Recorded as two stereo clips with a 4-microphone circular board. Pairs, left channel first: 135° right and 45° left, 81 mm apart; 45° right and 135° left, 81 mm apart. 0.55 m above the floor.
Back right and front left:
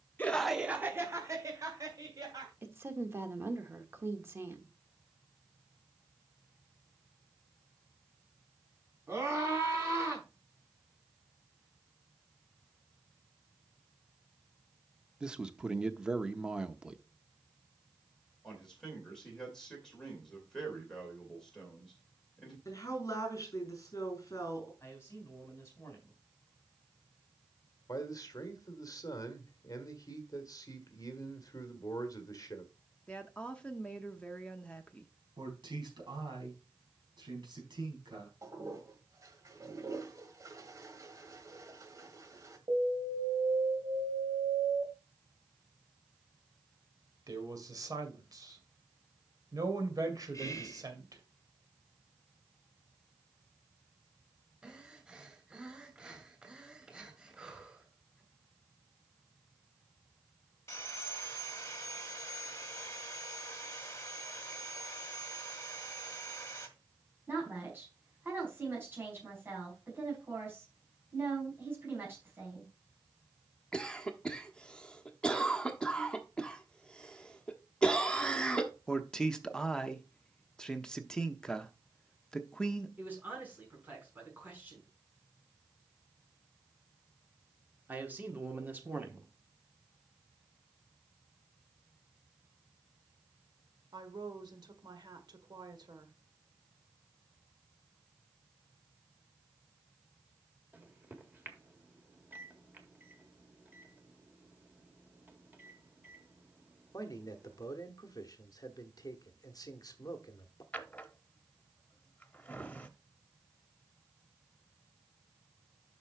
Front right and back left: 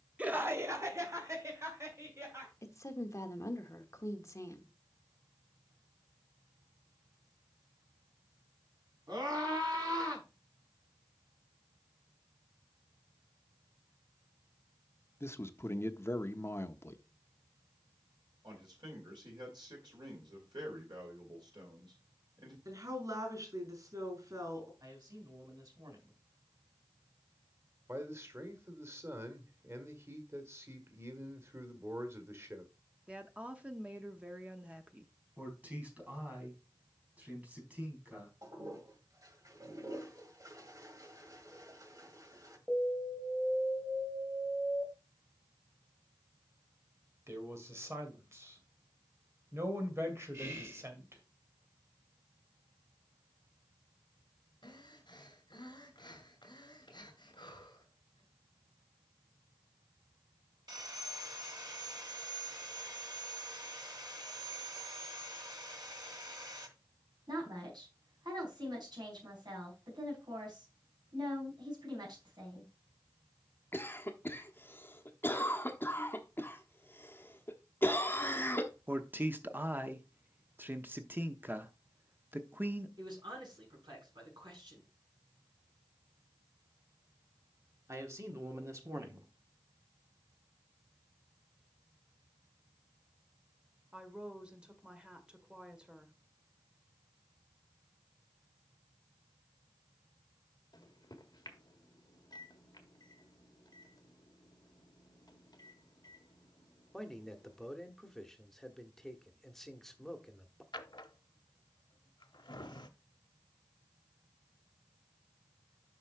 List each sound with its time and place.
0.2 s laughter: 165° right, 0.9 m; by 2.5 s 80° left, 3.5 m
2.6 s a woman speaking: 5° right, 1.2 m
9.1 s a scream: 100° left, 4.5 m
15.2 s a man speaking: 25° right, 0.7 m
18.4 s a man speaking: 140° left, 2.5 m
22.6 s a woman speaking: 175° left, 4 m
24.8 s a man speaking: 165° left, 3.5 m
27.9 s a man speaking: 170° right, 1.4 m
33.1 s a woman speaking: straight behind, 0.6 m
35.4 s a man speaking: 65° left, 4 m
38.4 s a toilet flushing: 90° left, 1.6 m
42.7 s an alarm: 45° left, 1.8 m
47.3 s a man speaking: 80° left, 2 m
50.3 s whispering: straight behind, 2 m
54.6 s breathing: 30° right, 3 m
60.7 s sawing: 170° left, 1.5 m
67.3 s a woman speaking: 105° left, 4 m
73.7 s a cough: 65° right, 1.1 m
78.9 s a man speaking: 155° left, 0.8 m
83.0 s a man speaking: 115° left, 5.5 m
87.9 s a man speaking: 100° left, 1.5 m
93.9 s a woman speaking: 60° left, 1.5 m
100.7 s a microwave: 20° right, 1.5 m
106.9 s a man speaking: 130° right, 0.9 m
110.7 s a drawer: 65° right, 0.8 m